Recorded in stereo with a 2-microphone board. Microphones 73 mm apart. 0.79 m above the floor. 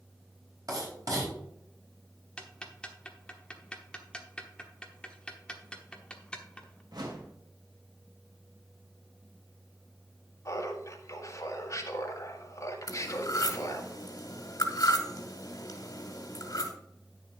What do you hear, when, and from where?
0.7 s writing: 50° right (ahead or behind), 4.5 m
2.4 s ticking: 15° left (ahead or behind), 0.9 m
6.9 s a whoosh: 85° right, 2 m
10.4 s laughter: 50° left (ahead or behind), 1.5 m
12.9 s cutlery clinking: 60° left (ahead or behind), 1.4 m